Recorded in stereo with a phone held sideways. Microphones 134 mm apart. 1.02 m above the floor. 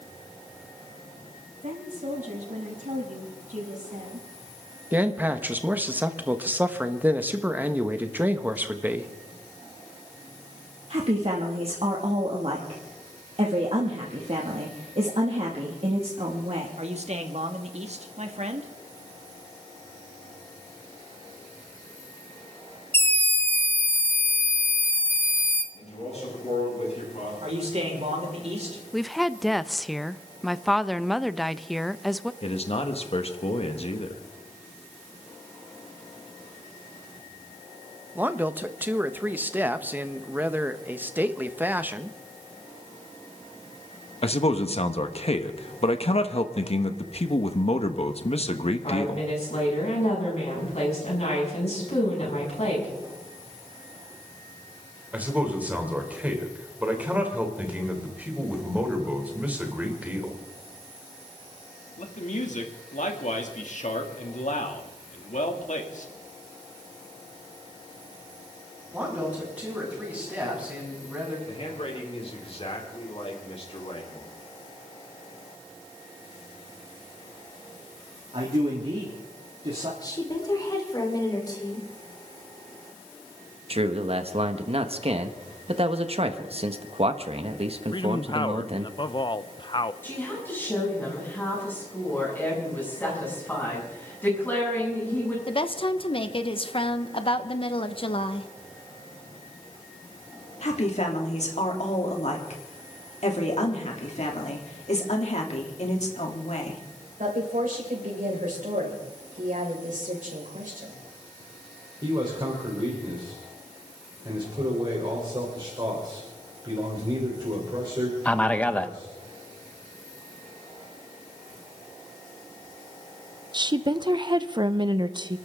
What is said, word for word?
Thank the soldiers when I tell you, Judas said. Dan Patch was more susceptible to suffering than a superannuated dray horse would be. Happy families are all alike. Every unhappy family is unhappy in its own way. Are you staying long in the East, my friend? And you also quarreled with your father. Are you staying long in the East? We've had deaths here. My father and mother died here as well. It is not his first voyage either. Longbill took two or three steps in rather a stately fashion. I suppose it sounds archaic, but I cannot help thinking that the people with motorboats miss a great deal. Five minutes later, another man placed a knife and spoon at my plate. I suppose it sounds archaic, but I cannot help thinking that the people with motorboats miss a great deal. Let the music likewise be sharp and loud and well placed. Longbill took two or three steps in rather... The handwriting is exactly like Mister Langham. I do indeed. Deci- she bent her head for a minute or two. True, the last line did not scan, but that was a trifle, since the quatrain at least conformed to the north and... above all, power. She had to show him how to score ere he was satisfied, declaring he would... The best time to make it is from about the middle of July. Happy families are all alike. Every unhappy family is unhappy in its own way. But before she could begin her story, he added this searching question. He who has conquered weakness and has put away all selfish thoughts belongs neither to oppressor... Amargada. She bent her head for a minute or two.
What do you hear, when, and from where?
1.6 s a woman speaking: 70° right (ahead or behind), 6.5 m
4.9 s a man speaking: 15° right (ahead or behind), 1.2 m
10.9 s a woman speaking: 50° right (ahead or behind), 1.9 m
16.8 s a man speaking: 55° right (ahead or behind), 1.7 m
22.9 s a scream: 15° left (ahead or behind), 1.9 m
25.7 s a man speaking: 55° left (ahead or behind), 9.5 m
27.4 s a man speaking: 55° right (ahead or behind), 4.5 m
28.9 s a woman speaking: centre (ahead or behind), 0.5 m
32.4 s a man speaking: 50° left (ahead or behind), 1.3 m
38.1 s a man speaking: 15° right (ahead or behind), 0.9 m
44.2 s a man speaking: 50° left (ahead or behind), 1.2 m
48.8 s a woman speaking: 55° left (ahead or behind), 7.5 m
55.1 s a man speaking: 10° right (ahead or behind), 3 m
62.0 s a man speaking: 65° left (ahead or behind), 2.5 m
68.9 s a man speaking: 10° right (ahead or behind), 8 m
71.5 s a man speaking: 45° left (ahead or behind), 3.5 m
78.3 s a man speaking: 50° right (ahead or behind), 3 m
80.0 s a woman speaking: 30° left (ahead or behind), 3.5 m
83.7 s a man speaking: 50° right (ahead or behind), 1.2 m
87.9 s a man speaking: 35° left (ahead or behind), 0.7 m
90.0 s a woman speaking: 15° left (ahead or behind), 7 m
95.5 s a woman speaking: 40° left (ahead or behind), 1.0 m
100.6 s a woman speaking: 55° left (ahead or behind), 3 m
107.2 s a woman speaking: 80° right, 5 m
112.0 s a man speaking: 35° right (ahead or behind), 3.5 m
118.2 s a man speaking: 10° left (ahead or behind), 0.8 m
123.5 s a woman speaking: 35° right (ahead or behind), 0.7 m